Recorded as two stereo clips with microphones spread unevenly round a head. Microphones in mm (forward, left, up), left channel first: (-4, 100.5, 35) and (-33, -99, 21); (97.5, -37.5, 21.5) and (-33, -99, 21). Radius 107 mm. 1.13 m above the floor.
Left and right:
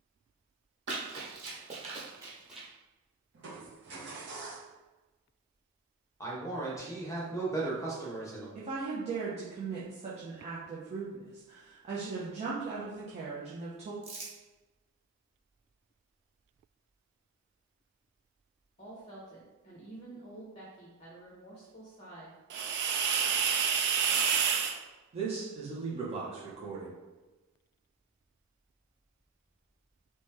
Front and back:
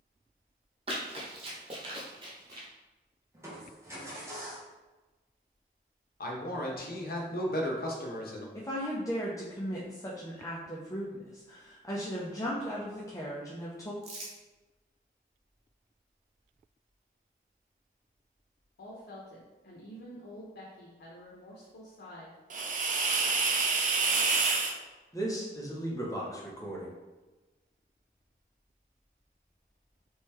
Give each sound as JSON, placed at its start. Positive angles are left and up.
{"t": 0.9, "sound": "running footsteps", "azimuth_deg": -120, "distance_m": 1.7}
{"t": 3.3, "sound": "crushing", "azimuth_deg": -85, "distance_m": 1.3}
{"t": 6.2, "sound": "a man speaking", "azimuth_deg": 5, "distance_m": 0.9}
{"t": 8.6, "sound": "a woman speaking", "azimuth_deg": -45, "distance_m": 0.7}
{"t": 14.0, "sound": "crumpling", "azimuth_deg": -150, "distance_m": 0.9}
{"t": 18.8, "sound": "a woman speaking", "azimuth_deg": 20, "distance_m": 0.7}
{"t": 22.5, "sound": "a hiss", "azimuth_deg": -125, "distance_m": 0.5}
{"t": 25.1, "sound": "a man speaking", "azimuth_deg": -40, "distance_m": 1.1}